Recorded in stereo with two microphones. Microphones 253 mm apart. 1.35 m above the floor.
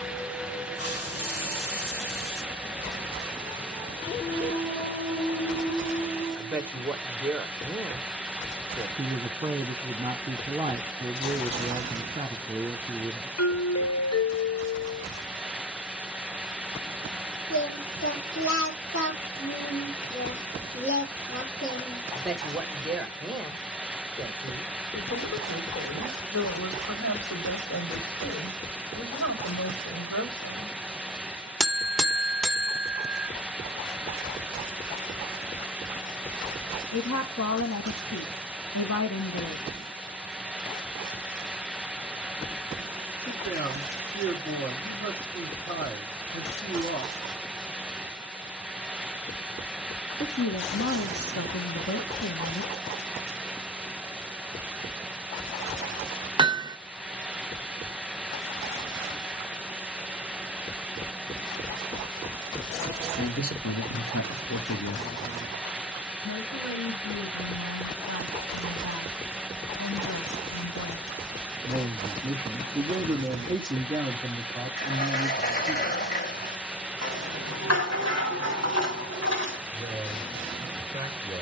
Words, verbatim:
I bet you wouldn't hear it. Yeah. He was afraid it would not be polite to agree with her as emphatically as he would. I bet you wouldn't hear it. Yeah. Because listen things, though were perhaps the best understood, was not the most engrossing. It had fallen at his feet, dividing there. Sit down, dear boy, you must be tired. Let's see you off. If you acknowledge something the great thing on it. I'm disappointed in fact what you do. Make away with you and my heart and back, and breast and breast. Knowing his mission, the younger man hastened down from the top and managed to speak. Well, that was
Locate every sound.
0.8 s a hiss: 65° left (ahead or behind), 2.0 m
6.3 s a man speaking: 5° right (ahead or behind), 1.2 m
9.0 s a man speaking: 20° right (ahead or behind), 0.9 m
13.4 s a doorbell: 75° left (ahead or behind), 0.7 m
17.5 s singing: 50° left (ahead or behind), 3.5 m
22.1 s a man speaking: centre (ahead or behind), 1.7 m
24.9 s a woman speaking: 85° left, 4.5 m
31.6 s a buzzer: 5° left (ahead or behind), 1.2 m
36.9 s a woman speaking: 75° left (ahead or behind), 1.2 m
43.2 s a man speaking: 40° left (ahead or behind), 3.5 m
50.2 s a woman speaking: 65° left (ahead or behind), 1.3 m
56.4 s hammering: 20° right (ahead or behind), 0.8 m
63.2 s a man speaking: 70° left (ahead or behind), 1.8 m
66.2 s a woman speaking: 70° left (ahead or behind), 4.5 m
71.7 s a man speaking: 20° right (ahead or behind), 3.5 m
74.8 s a sliding door: 35° left (ahead or behind), 6 m
77.0 s a rattle: 75° left (ahead or behind), 4 m
79.7 s a man speaking: 15° right (ahead or behind), 3.5 m